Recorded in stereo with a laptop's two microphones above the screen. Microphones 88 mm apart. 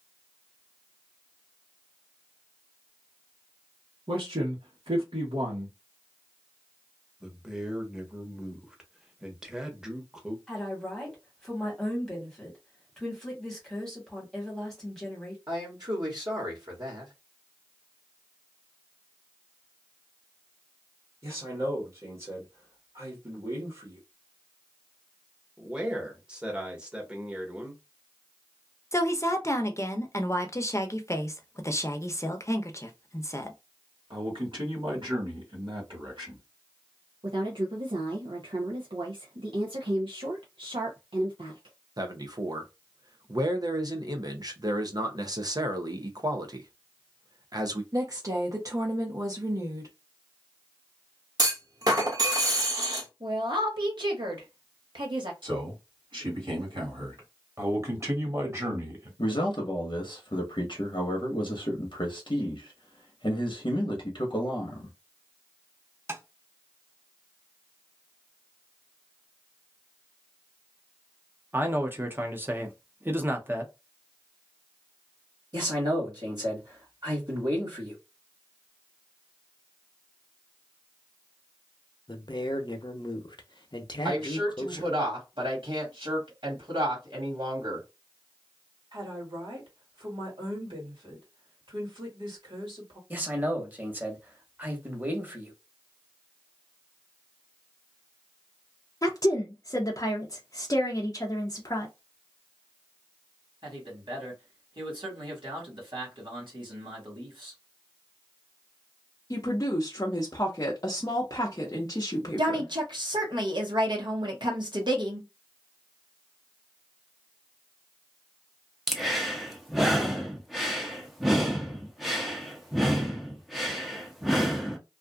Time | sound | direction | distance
4.1 | a man speaking | 75° right (ahead or behind) | 1.1 m
7.2 | a man speaking | 5° right (ahead or behind) | 0.9 m
10.5 | a woman speaking | 5° left (ahead or behind) | 1.4 m
15.5 | a man speaking | 45° right (ahead or behind) | 1.2 m
21.2 | a man speaking | 35° right (ahead or behind) | 1.2 m
25.6 | a man speaking | 10° right (ahead or behind) | 1.0 m
28.9 | a woman speaking | 35° left (ahead or behind) | 0.7 m
34.1 | a man speaking | 60° right (ahead or behind) | 1.6 m
37.2 | a woman speaking | 65° right (ahead or behind) | 0.6 m
42.0 | a man speaking | 45° right (ahead or behind) | 0.5 m
47.9 | a woman speaking | 40° right (ahead or behind) | 0.9 m
51.4 | a clunk | 45° right (ahead or behind) | 1.1 m
53.2 | a woman speaking | 60° right (ahead or behind) | 1.2 m
55.4 | a man speaking | 65° right (ahead or behind) | 1.8 m
57.6 | a man speaking | 35° right (ahead or behind) | 1.4 m
59.2 | a man speaking | 60° left (ahead or behind) | 0.8 m
66.1 | tapping | 30° right (ahead or behind) | 0.6 m
71.5 | a man speaking | 25° right (ahead or behind) | 0.7 m
75.5 | a man speaking | 55° right (ahead or behind) | 1.5 m
82.1 | a man speaking | 55° left (ahead or behind) | 0.7 m
84.0 | a woman speaking | 65° right (ahead or behind) | 1.8 m
88.9 | a woman speaking | 65° right (ahead or behind) | 1.7 m
93.1 | a man speaking | 20° right (ahead or behind) | 1.2 m
99.0 | a woman speaking | 40° left (ahead or behind) | 0.5 m
103.6 | a man speaking | 65° right (ahead or behind) | 1.6 m
109.3 | a woman speaking | 40° left (ahead or behind) | 0.6 m
112.4 | a woman speaking | 60° right (ahead or behind) | 1.1 m
118.9 | breathing | centre (ahead or behind) | 0.7 m